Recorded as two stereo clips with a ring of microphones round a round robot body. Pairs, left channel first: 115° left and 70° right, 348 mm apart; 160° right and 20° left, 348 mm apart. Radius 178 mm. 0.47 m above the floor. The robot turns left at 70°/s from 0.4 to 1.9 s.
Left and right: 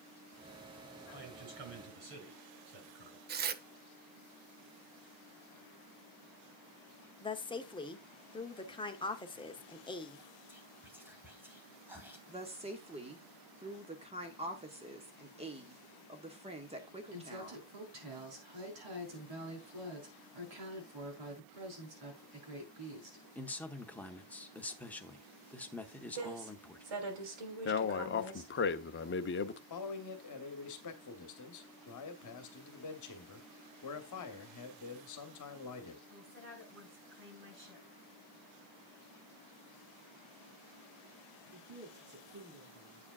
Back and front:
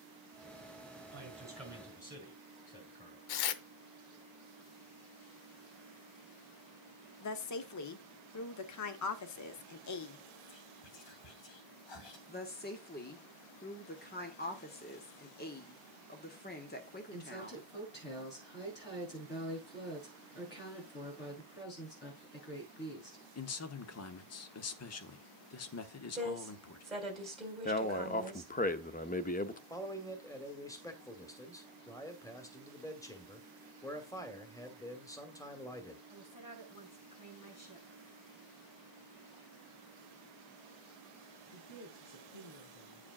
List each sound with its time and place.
1.1 s a man speaking: 35° right, 7.5 m; by 3.2 s 90° right, 7.5 m
3.3 s tearing paper: 130° right, 0.7 m
7.2 s a woman speaking: 175° right, 1.0 m
10.5 s whispering: 150° right, 3 m
12.3 s a woman speaking: 125° right, 1.4 m
17.1 s a woman speaking: 95° right, 6.5 m
23.4 s a man speaking: 165° right, 1.0 m
26.1 s a woman speaking: 70° right, 3 m
27.6 s a man speaking: 150° left, 0.8 m
29.7 s a man speaking: 125° left, 1.4 m
36.1 s a woman speaking: 115° right, 7 m
41.5 s a woman speaking: 120° right, 4.5 m